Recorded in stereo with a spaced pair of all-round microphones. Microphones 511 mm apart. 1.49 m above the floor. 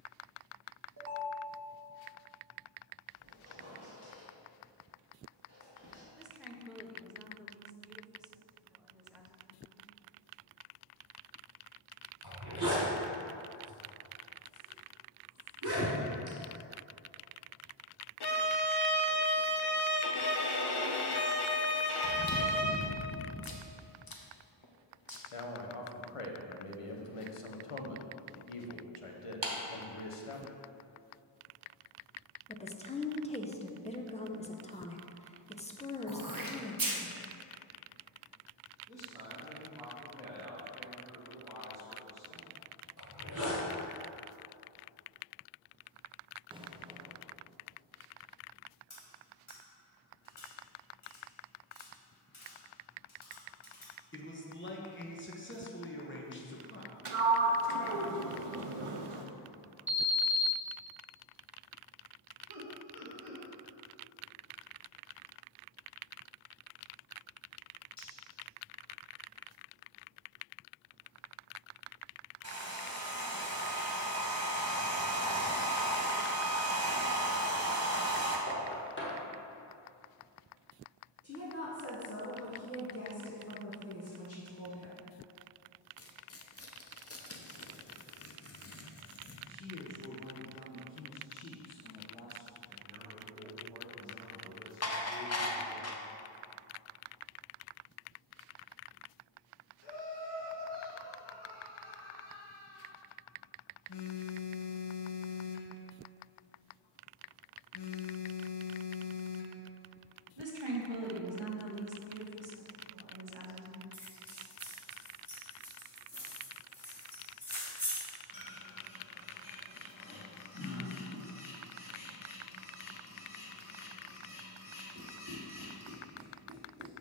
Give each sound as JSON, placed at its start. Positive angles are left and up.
{"t": 1.0, "sound": "a ringtone", "side_deg": -40, "distance_m": 1.0}
{"t": 3.2, "sound": "a squeak", "side_deg": -30, "distance_m": 1.8}
{"t": 6.1, "sound": "a woman speaking", "side_deg": 0, "distance_m": 1.0}
{"t": 12.2, "sound": "a zipper", "side_deg": -45, "distance_m": 1.5}
{"t": 18.2, "sound": "a violin", "side_deg": 50, "distance_m": 0.6}
{"t": 22.0, "sound": "chewing", "side_deg": 45, "distance_m": 0.8}
{"t": 25.3, "sound": "a man speaking", "side_deg": 85, "distance_m": 0.9}
{"t": 29.4, "sound": "a clap", "side_deg": -60, "distance_m": 1.0}
{"t": 32.5, "sound": "a woman speaking", "side_deg": 15, "distance_m": 0.6}
{"t": 36.1, "sound": "throat clearing", "side_deg": -40, "distance_m": 0.7}
{"t": 38.9, "sound": "a man speaking", "side_deg": -5, "distance_m": 2.0}
{"t": 43.0, "sound": "a zipper", "side_deg": 35, "distance_m": 2.0}
{"t": 46.5, "sound": "an explosion", "side_deg": -10, "distance_m": 0.6}
{"t": 48.9, "sound": "cutlery clinking", "side_deg": 65, "distance_m": 2.0}
{"t": 54.1, "sound": "a man speaking", "side_deg": 20, "distance_m": 1.0}
{"t": 57.0, "sound": "a sliding door", "side_deg": -75, "distance_m": 0.6}
{"t": 59.9, "sound": "an alarm", "side_deg": -25, "distance_m": 1.0}
{"t": 62.5, "sound": "laughter", "side_deg": -45, "distance_m": 1.9}
{"t": 68.0, "sound": "cutlery clinking", "side_deg": 55, "distance_m": 1.2}
{"t": 72.4, "sound": "a hair dryer", "side_deg": -30, "distance_m": 0.9}
{"t": 78.5, "sound": "knocking", "side_deg": 20, "distance_m": 1.1}
{"t": 81.2, "sound": "a woman speaking", "side_deg": 30, "distance_m": 1.0}
{"t": 86.0, "sound": "tearing paper", "side_deg": 30, "distance_m": 0.6}
{"t": 89.5, "sound": "a man speaking", "side_deg": 85, "distance_m": 1.3}
{"t": 92.7, "sound": "a man speaking", "side_deg": 10, "distance_m": 1.9}
{"t": 94.8, "sound": "dishes clattering", "side_deg": 30, "distance_m": 0.6}
{"t": 99.8, "sound": "laughter", "side_deg": 55, "distance_m": 1.6}
{"t": 103.9, "sound": "a phone buzzing", "side_deg": 55, "distance_m": 0.6}
{"t": 110.4, "sound": "a woman speaking", "side_deg": -55, "distance_m": 1.2}
{"t": 113.9, "sound": "keys jangling", "side_deg": 5, "distance_m": 2.0}
{"t": 118.3, "sound": "a bird", "side_deg": 40, "distance_m": 1.8}
{"t": 125.0, "sound": "running footsteps", "side_deg": -40, "distance_m": 2.0}